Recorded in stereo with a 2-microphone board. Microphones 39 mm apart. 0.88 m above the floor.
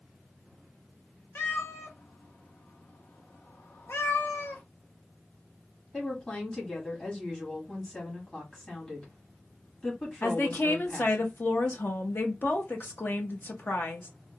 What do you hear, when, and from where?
1.4 s a cat meowing: 75° left (ahead or behind), 0.7 m
5.9 s a woman speaking: 15° left (ahead or behind), 1.7 m
10.2 s a woman speaking: 55° left (ahead or behind), 0.8 m